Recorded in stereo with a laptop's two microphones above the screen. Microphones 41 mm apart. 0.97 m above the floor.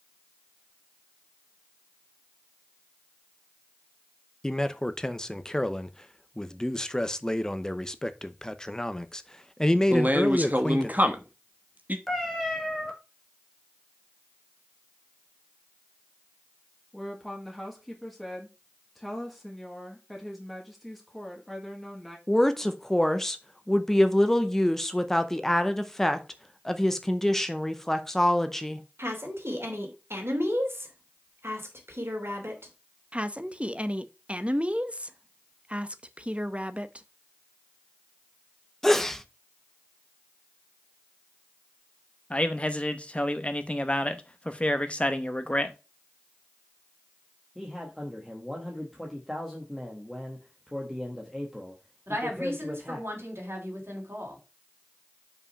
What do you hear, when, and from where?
4.4 s a man speaking: 15° left (ahead or behind), 0.7 m
9.9 s a man speaking: 45° right (ahead or behind), 1.1 m
12.1 s a cat meowing: centre (ahead or behind), 1.9 m
16.9 s a woman speaking: centre (ahead or behind), 1.7 m
22.3 s a woman speaking: 10° left (ahead or behind), 0.6 m
29.0 s a woman speaking: 80° right, 2.5 m
33.1 s a woman speaking: 30° right (ahead or behind), 0.7 m
38.8 s a sneeze: 10° left (ahead or behind), 0.7 m
42.3 s a man speaking: 30° left (ahead or behind), 0.9 m
47.5 s a man speaking: 5° right (ahead or behind), 1.0 m
52.1 s a woman speaking: 80° right, 3.5 m